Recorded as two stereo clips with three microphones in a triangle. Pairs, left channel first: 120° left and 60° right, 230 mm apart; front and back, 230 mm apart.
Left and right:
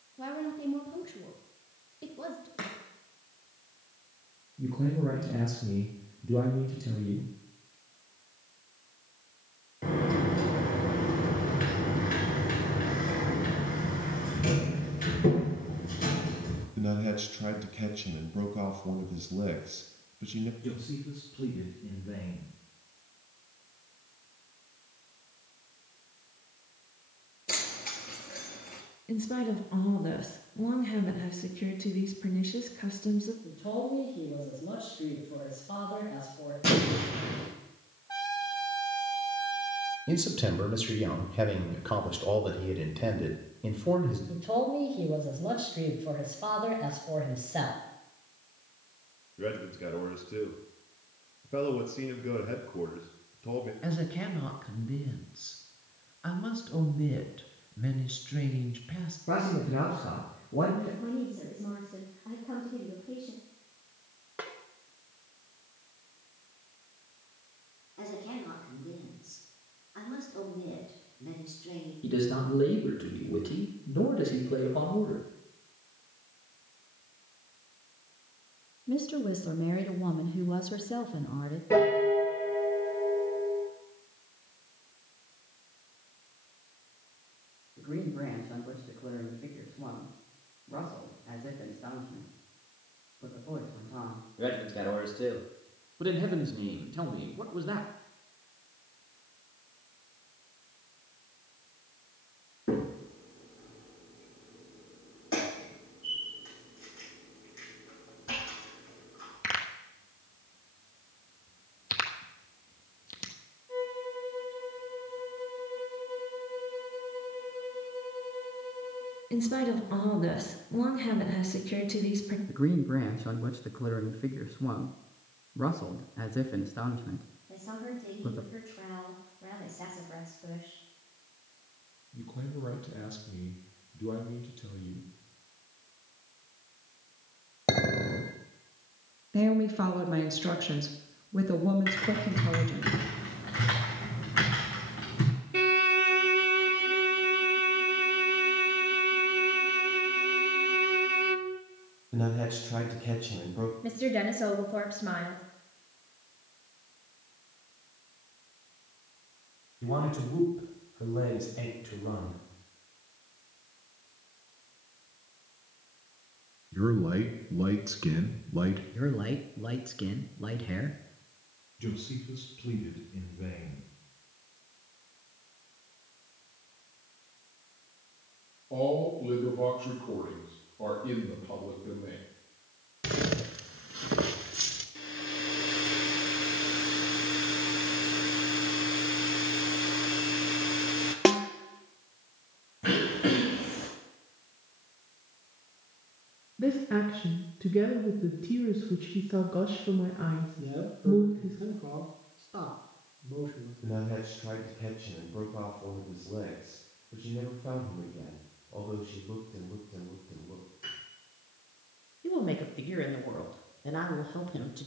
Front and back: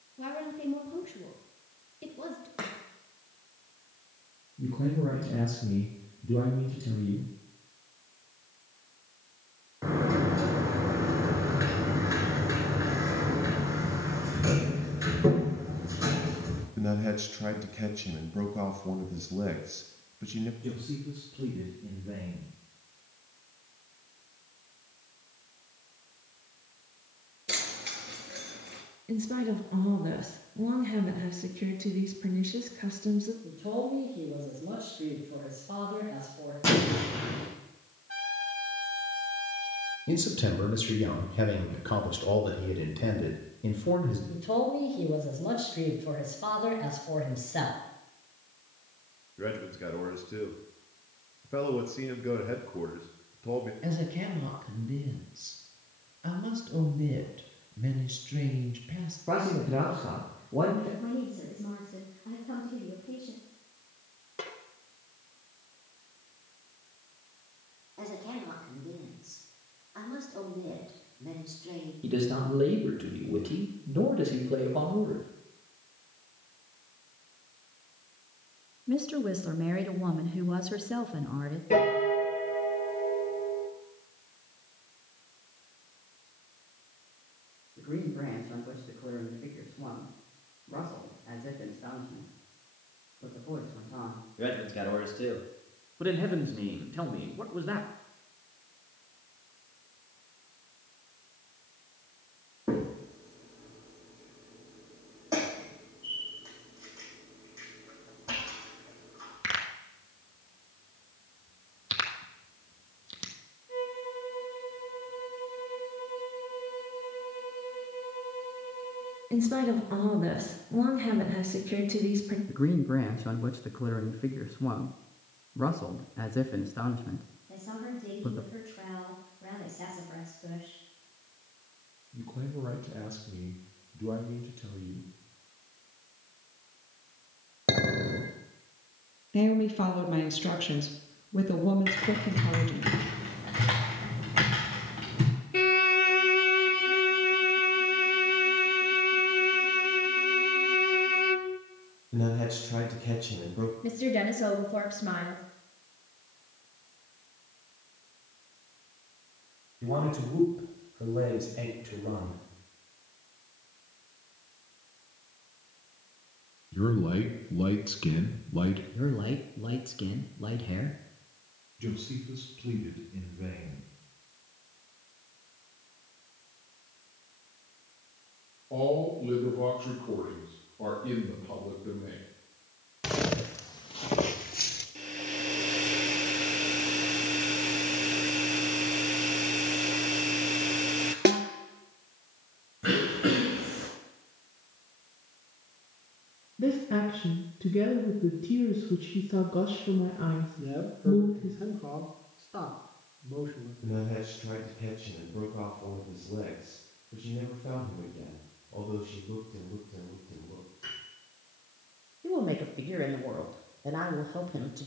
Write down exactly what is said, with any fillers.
Why weren't they more punctual? It was You claim a right to ask me, do I need to tell you? The nuthatch tried to catch him and broke off one of his legs, but you never. Josephus pleaded in vain. In spite of all this, long habit has secured to these pernicious customs. He told me he was as much grieved for his father as for him. In September, Mister Young, having accomplished all that he had intended, informed his... He told me he was as much grieved for his father as for himself. The regiment's got orders, too. The fellow had seen him go to headquarters told me... As I cannot convince, I must omit many strange past... Спасибо, Петровна. What? My name, sir, is Marston. I have come to give you a patient. As I cannot convince, I must omit many strange... He does not labor to be witty, nor does he play upon order. Mister Whistler married a woman who was herself an artist. The green branch on which the clearing figure swung rustled as if in astonishment. But the voice went on. The regiment's got orders too. But in heaven's name, tell me, what was that? In spite of all this, long habit has secured to these... The green branch on which the clearing figure swung rustled as if in astonishment. I saw her digging with her trowel round a sassafras bush. You claim a right to ask me, do I mean to tell you? Naomi followed my instructions with a woman's quick intelligence. The nuthatch tried to catch him and broke... Mister Dennis Oglethorpe smiled. He wanted to whoop. Her legs ached to run. You're light, light skin, light... You're light, light skin, light hair. Josephus pleaded in vain. All LibriVox recordings are in the public domain. This action, together with the tears which he saw gush from my eyes, yep, moved his hand call. Stop. Motionless. The nuthatch tried to catch him and broke off one of his legs, but she never found him again, although she looked and looked and looked and looked. He will make a figure in the world, and I will help him to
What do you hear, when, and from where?
0.2 s a woman speaking: 50° left, 2.5 m
2.6 s chopping: 95° left, 5 m
4.6 s a man speaking: 35° left, 5 m
9.8 s a sliding door: 110° left, 1.5 m
16.8 s a man speaking: 110° right, 1.7 m
20.6 s a man speaking: 115° left, 4 m
27.5 s keys jangling: 160° left, 1.9 m
29.1 s a woman speaking: 150° left, 1.9 m
33.4 s a man speaking: 140° left, 3.5 m
36.6 s an explosion: 80° left, 6.5 m
38.1 s a trumpet: 170° right, 1.3 m
40.1 s a man speaking: 25° left, 3 m
44.3 s a man speaking: 25° left, 3 m
49.4 s a man speaking: 75° left, 2 m
53.8 s a woman speaking: 160° right, 2.0 m
59.3 s a man speaking: 95° left, 3 m
61.0 s a woman speaking: 50° left, 4 m
64.4 s a snare drum: 15° left, 1.4 m
68.0 s a woman speaking: 105° left, 6.5 m
72.0 s a man speaking: 125° left, 4 m
78.9 s a woman speaking: 100° left, 1.2 m
81.7 s a piano: 45° left, 2.5 m
87.8 s a man speaking: 60° left, 8 m
94.4 s a man speaking: 50° left, 3.5 m
96.0 s a man speaking: 110° right, 1.6 m
102.7 s a crack: 105° left, 6.5 m
109.4 s a pop: 170° left, 1.2 m
113.7 s a violin: 45° left, 3.5 m
119.3 s a woman speaking: 105° left, 2 m
122.5 s a man speaking: 60° left, 1.1 m
127.5 s a woman speaking: 60° left, 6.5 m
132.1 s a man speaking: 105° left, 3 m
137.7 s a clink: 175° left, 2 m
139.3 s a woman speaking: straight ahead, 1.6 m
141.9 s typing on a keyboard: 120° left, 3.5 m
145.5 s a violin: 35° right, 0.5 m
152.1 s a man speaking: 40° left, 4.5 m
153.8 s a woman speaking: 40° left, 2.5 m
159.8 s a man speaking: 135° left, 6 m
166.7 s a man speaking: 5° right, 1.2 m
168.9 s a man speaking: 40° left, 1.2 m
171.8 s a man speaking: 150° left, 3.5 m
178.7 s a man speaking: 65° left, 7 m
183.0 s footsteps: 90° right, 1.2 m; by 184.8 s 40° right, 1.3 m
184.9 s a hair dryer: 125° left, 0.9 m
191.2 s a snare drum: 150° right, 1.1 m
192.8 s throat clearing: 160° left, 3 m
196.6 s a woman speaking: 40° left, 1.7 m
200.6 s a man speaking: 105° right, 1.8 m
203.8 s a man speaking: 40° left, 4.5 m
210.8 s a piano: 70° left, 7.5 m
212.2 s a woman speaking: 110° left, 2.5 m